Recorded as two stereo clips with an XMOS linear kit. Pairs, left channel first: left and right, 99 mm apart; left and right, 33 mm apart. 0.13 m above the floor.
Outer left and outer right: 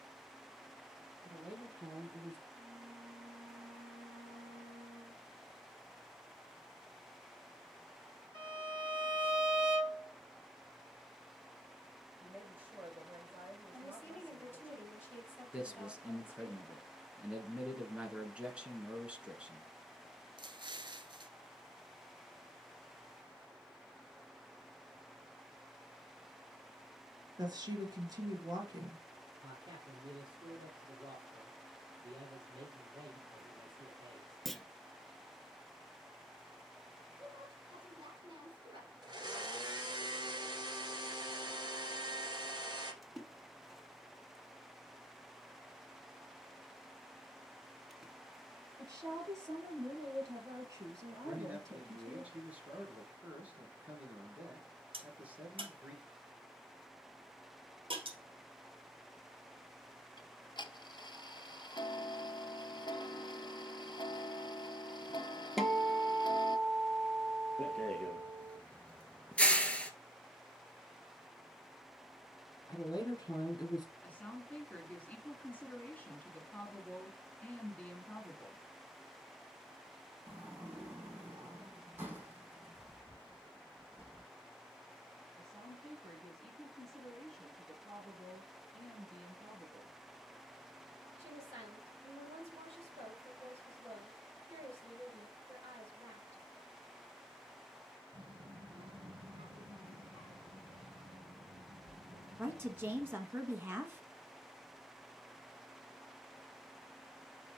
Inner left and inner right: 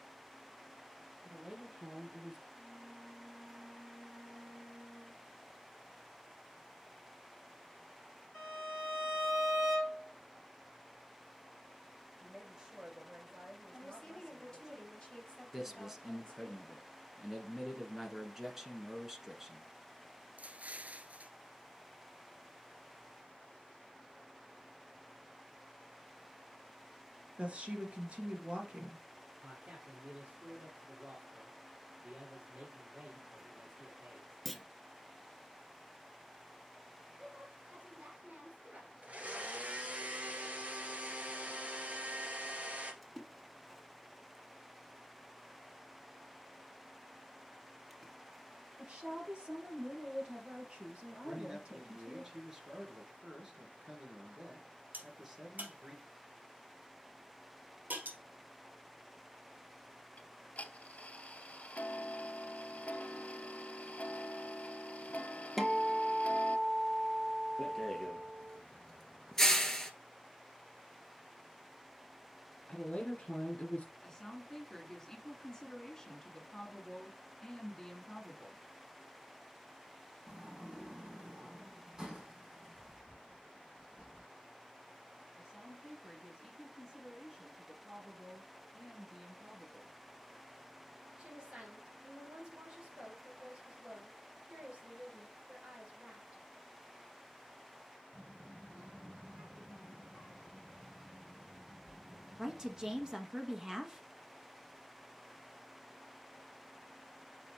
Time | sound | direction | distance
1.2 | a woman speaking | 20° right (ahead or behind) | 4 m
2.5 | a flute | 20° right (ahead or behind) | 1.4 m
8.3 | a violin | 10° right (ahead or behind) | 4 m
12.2 | a woman speaking | 20° right (ahead or behind) | 4.5 m
13.7 | a woman speaking | 25° left (ahead or behind) | 3.5 m
15.5 | a man speaking | 10° right (ahead or behind) | 1.2 m
20.4 | an explosion | 50° right (ahead or behind) | 0.6 m
27.4 | a woman speaking | 40° right (ahead or behind) | 1.8 m
29.4 | a man speaking | 45° right (ahead or behind) | 2 m
34.5 | a clunk | centre (ahead or behind) | 0.5 m
37.2 | a woman speaking | 50° right (ahead or behind) | 2.5 m
39.0 | a blender | 45° right (ahead or behind) | 1.9 m
43.0 | a splash | centre (ahead or behind) | 1.2 m
48.8 | a woman speaking | 30° right (ahead or behind) | 3 m
51.2 | a man speaking | 15° right (ahead or behind) | 2 m
54.9 | a crack | 65° right (ahead or behind) | 2 m
60.2 | ticking | 50° left (ahead or behind) | 0.6 m
65.6 | a guitar | centre (ahead or behind) | 1.0 m
67.6 | a rattle | 15° left (ahead or behind) | 1.0 m
72.7 | a woman speaking | 40° left (ahead or behind) | 2.5 m
74.0 | a woman speaking | 15° left (ahead or behind) | 1.8 m
80.3 | a sliding door | 20° right (ahead or behind) | 5 m
85.4 | a woman speaking | centre (ahead or behind) | 3.5 m
91.2 | a woman speaking | 25° right (ahead or behind) | 3.5 m
98.1 | a child speaking | 65° right (ahead or behind) | 4 m
102.4 | a woman speaking | 20° right (ahead or behind) | 1.2 m